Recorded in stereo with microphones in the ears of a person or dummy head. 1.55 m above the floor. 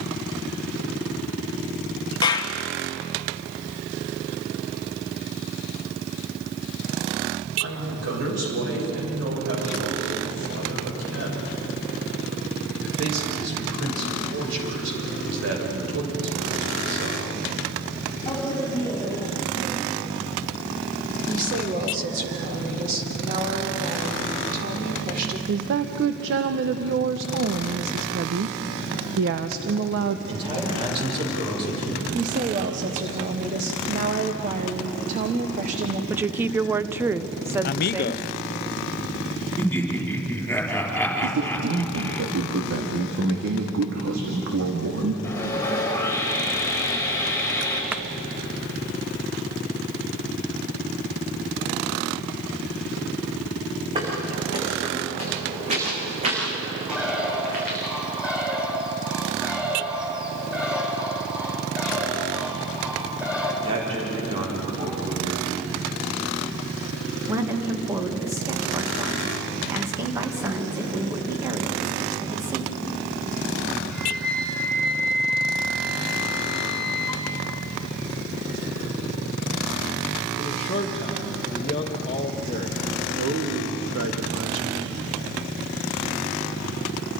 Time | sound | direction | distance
2.2 | a clap | 25° left (ahead or behind) | 1.2 m
7.6 | a woman speaking | 70° right (ahead or behind) | 8.5 m
12.8 | a man speaking | 75° right (ahead or behind) | 6.5 m
18.2 | a woman speaking | 25° left (ahead or behind) | 4.5 m
21.3 | a woman speaking | 50° right (ahead or behind) | 4.5 m
25.5 | a woman speaking | 65° right (ahead or behind) | 0.9 m
30.3 | a man speaking | 30° right (ahead or behind) | 7.5 m
32.1 | a woman speaking | 45° right (ahead or behind) | 1.2 m
36.1 | a woman speaking | 10° right (ahead or behind) | 0.6 m
37.6 | a man speaking | 55° left (ahead or behind) | 0.6 m
39.6 | laughter | 10° left (ahead or behind) | 5 m
41.2 | a man speaking | 70° right (ahead or behind) | 2.5 m
45.2 | sawing | 15° left (ahead or behind) | 3.5 m
47.9 | chopping | 10° right (ahead or behind) | 0.6 m
54.0 | footsteps | 30° right (ahead or behind) | 8 m
56.9 | a bird | 10° right (ahead or behind) | 8 m
63.6 | a man speaking | 35° right (ahead or behind) | 3.5 m
67.3 | a woman speaking | 15° right (ahead or behind) | 2.5 m
73.9 | a flute | 5° left (ahead or behind) | 4.5 m
80.4 | a man speaking | 30° left (ahead or behind) | 1.2 m
83.1 | a man speaking | 75° right (ahead or behind) | 1.8 m